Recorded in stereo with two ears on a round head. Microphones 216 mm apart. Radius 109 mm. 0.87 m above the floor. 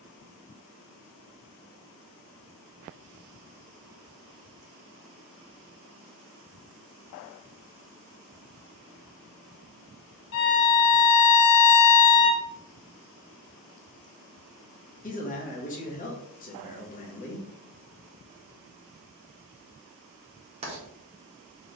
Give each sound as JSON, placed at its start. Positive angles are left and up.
{"t": 10.3, "sound": "a violin", "side_deg": 70, "distance_m": 1.6}
{"t": 15.0, "sound": "a man speaking", "side_deg": 35, "distance_m": 1.1}
{"t": 20.6, "sound": "writing", "side_deg": -25, "distance_m": 1.2}